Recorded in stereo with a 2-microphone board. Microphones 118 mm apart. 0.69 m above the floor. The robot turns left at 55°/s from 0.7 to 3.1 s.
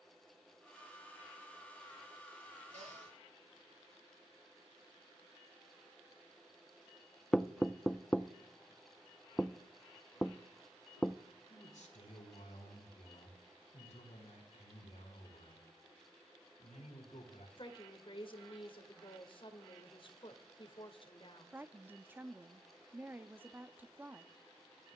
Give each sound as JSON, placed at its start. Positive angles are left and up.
{"t": 2.7, "sound": "a cupboard door", "side_deg": -75, "distance_m": 6.0}
{"t": 7.3, "sound": "knocking", "side_deg": 10, "distance_m": 0.5}
{"t": 11.5, "sound": "a man speaking", "side_deg": 85, "distance_m": 6.0}
{"t": 17.6, "sound": "a woman speaking", "side_deg": 45, "distance_m": 2.5}
{"t": 21.5, "sound": "a woman speaking", "side_deg": -15, "distance_m": 0.9}